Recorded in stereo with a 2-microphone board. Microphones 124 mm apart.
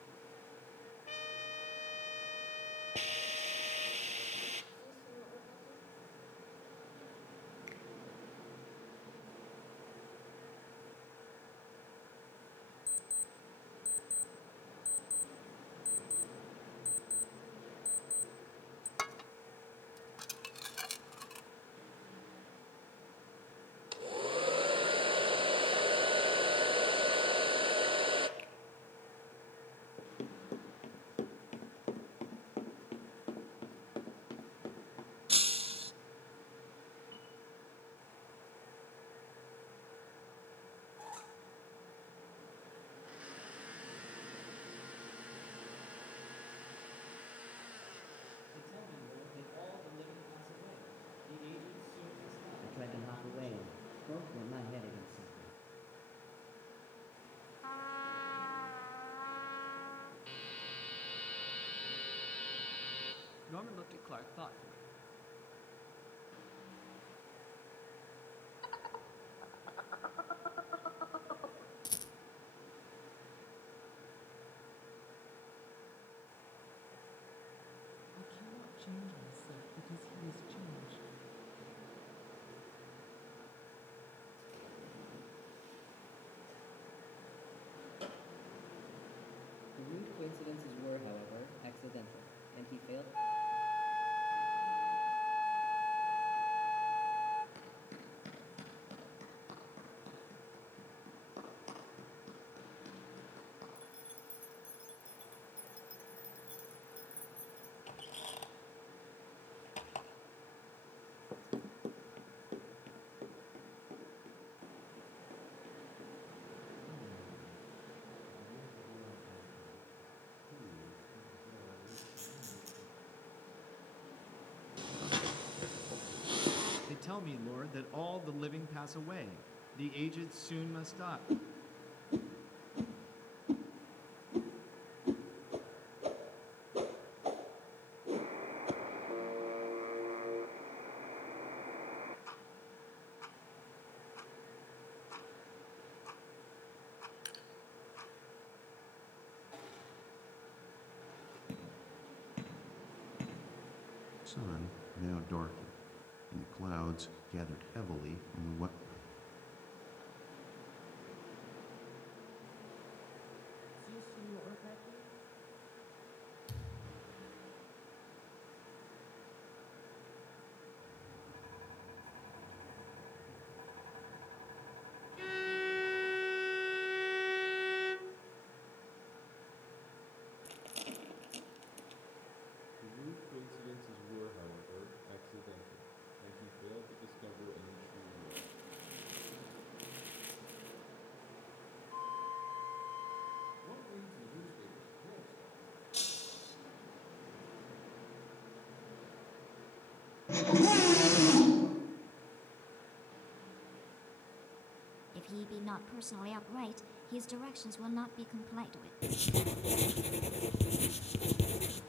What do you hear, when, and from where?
1.1 s a trumpet: 75° left (ahead or behind), 0.6 m
3.0 s a hiss: 70° right (ahead or behind), 1.3 m
4.7 s a man speaking: 30° left (ahead or behind), 5.5 m
7.7 s a finger snap: 30° right (ahead or behind), 2 m
12.9 s an alarm clock: 25° left (ahead or behind), 0.8 m
19.0 s dishes clattering: centre (ahead or behind), 0.7 m
23.9 s a hair dryer: 45° right (ahead or behind), 1.2 m
28.4 s a finger snap: 10° left (ahead or behind), 1.3 m
30.0 s running footsteps: 65° left (ahead or behind), 1.4 m; by 35.1 s 30° left (ahead or behind), 2.5 m
35.3 s breaking glass: 55° right (ahead or behind), 0.5 m
37.1 s a piano: 25° left (ahead or behind), 4 m
41.0 s a squeak: 10° right (ahead or behind), 2.5 m
43.0 s a blender: 10° right (ahead or behind), 1.4 m
48.5 s a man speaking: 70° right (ahead or behind), 6.5 m
52.6 s a man speaking: 10° right (ahead or behind), 2.5 m
57.6 s a trumpet: 30° left (ahead or behind), 1.6 m
60.3 s a buzzer: 10° left (ahead or behind), 3.5 m
63.5 s a man speaking: 5° left (ahead or behind), 1.2 m
68.6 s laughter: 40° left (ahead or behind), 1.4 m
71.8 s a rattle: 35° left (ahead or behind), 0.6 m
78.2 s a woman speaking: 45° left (ahead or behind), 2.0 m
84.4 s a splash: 75° right (ahead or behind), 8 m
88.0 s a gunshot: 50° right (ahead or behind), 3 m
89.8 s a man speaking: 60° left (ahead or behind), 2.5 m
93.1 s a flute: 5° left (ahead or behind), 0.5 m
97.5 s a clap: 80° right, 7 m
103.8 s keys jangling: 10° right (ahead or behind), 1.7 m
107.9 s a squeak: 80° left, 1.8 m
111.3 s running footsteps: 5° right (ahead or behind), 0.6 m; by 116.7 s 75° right (ahead or behind), 8.5 m
116.8 s a man speaking: 50° right (ahead or behind), 4.5 m
121.9 s a camera shutter: 65° right (ahead or behind), 7.5 m
124.8 s breathing: 40° right (ahead or behind), 3 m
126.9 s a man speaking: 5° right (ahead or behind), 1.2 m
131.3 s a whoosh: 60° right (ahead or behind), 1.7 m
138.1 s a buzzer: 55° right (ahead or behind), 1.2 m
142.3 s ticking: 20° left (ahead or behind), 1.3 m
147.2 s dripping: 35° right (ahead or behind), 1.5 m
149.5 s crushing: 10° right (ahead or behind), 4.5 m
151.5 s hammering: 75° right (ahead or behind), 4 m
154.3 s a man speaking: centre (ahead or behind), 1.5 m
158.8 s a whoosh: 20° right (ahead or behind), 8.5 m
163.8 s a man speaking: 15° left (ahead or behind), 5 m
166.5 s a thud: 40° left (ahead or behind), 4.5 m
170.8 s tapping: 55° right (ahead or behind), 3 m
175.2 s a violin: centre (ahead or behind), 0.8 m
180.4 s a rattle: 60° right (ahead or behind), 1.1 m
182.8 s a man speaking: 45° right (ahead or behind), 3 m
188.3 s crumpling: 15° right (ahead or behind), 1.5 m
191.9 s a flute: 45° right (ahead or behind), 7.5 m
193.6 s a man speaking: 50° right (ahead or behind), 5 m
195.9 s breaking glass: 60° left (ahead or behind), 2.5 m
200.3 s a scream: 20° left (ahead or behind), 4 m
205.1 s a woman speaking: 5° right (ahead or behind), 1.1 m
209.0 s writing: 60° left (ahead or behind), 1.3 m